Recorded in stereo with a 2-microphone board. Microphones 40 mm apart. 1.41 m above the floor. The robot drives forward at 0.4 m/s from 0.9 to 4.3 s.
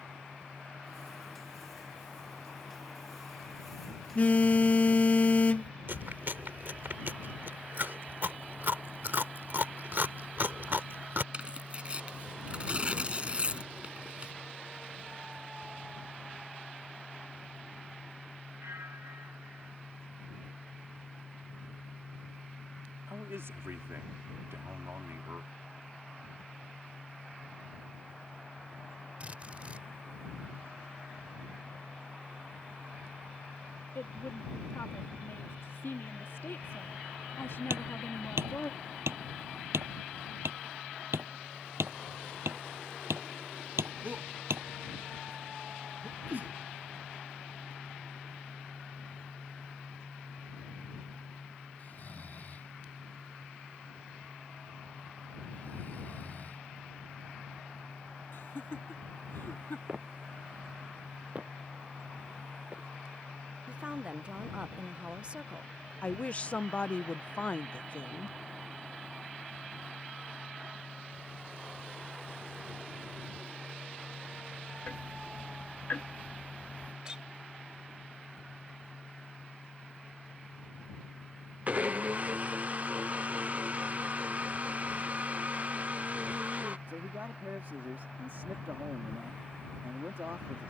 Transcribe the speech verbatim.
How is everything down on the earth? It wouldn't be proper for maids to see me in the state, so I should never have any more authority. He found them drawn up in a hollow circle. I wish somebody would find the thing. So he got a pair of scissors and snipped a hole in the knot and went off with his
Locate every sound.
4.2 s a phone buzzing: 35° left (ahead or behind)
5.9 s chewing: 55° right (ahead or behind)
11.3 s tearing paper: 30° right (ahead or behind)
18.6 s a bell: 75° right (ahead or behind)
23.1 s a man speaking: 80° right
29.2 s a drill: 35° right (ahead or behind)
34.0 s a woman speaking: 70° left (ahead or behind)
37.7 s hammering: 85° right
44.0 s a shout: 45° right (ahead or behind)
46.0 s a sneeze: 45° right (ahead or behind)
51.8 s snoring: 45° left (ahead or behind)
58.3 s laughter: 60° left (ahead or behind)
59.9 s footsteps: 30° right (ahead or behind); by 62.9 s 35° right (ahead or behind)
63.7 s a woman speaking: 30° right (ahead or behind)
66.0 s a woman speaking: 30° left (ahead or behind)
74.9 s ticking: 35° left (ahead or behind)
77.0 s a clink: 15° right (ahead or behind)
81.7 s a blender: 35° right (ahead or behind)
86.9 s a man speaking: 55° right (ahead or behind)